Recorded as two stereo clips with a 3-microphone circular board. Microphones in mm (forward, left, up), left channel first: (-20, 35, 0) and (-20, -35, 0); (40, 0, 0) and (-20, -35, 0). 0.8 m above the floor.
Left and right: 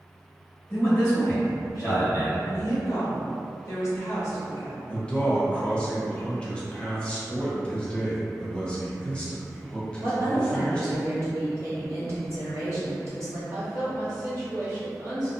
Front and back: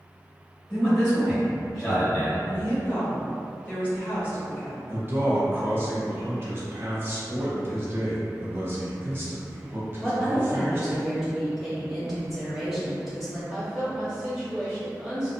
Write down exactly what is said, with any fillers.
They went this way, shouted Ned. He had gone. There was the house to look at. A dog crossing the hunter's path spoiled his day, unless he instantly looked. What other factors are there to be taken into consideration to explain? I felt my situation unstable.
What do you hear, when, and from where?
0.7 s a man speaking: 70° left, 1.2 m
2.5 s a woman speaking: 90° left, 1.0 m
4.9 s a man speaking: 160° left, 0.7 m
10.0 s a woman speaking: 65° right, 1.0 m
13.5 s a woman speaking: 70° right, 1.3 m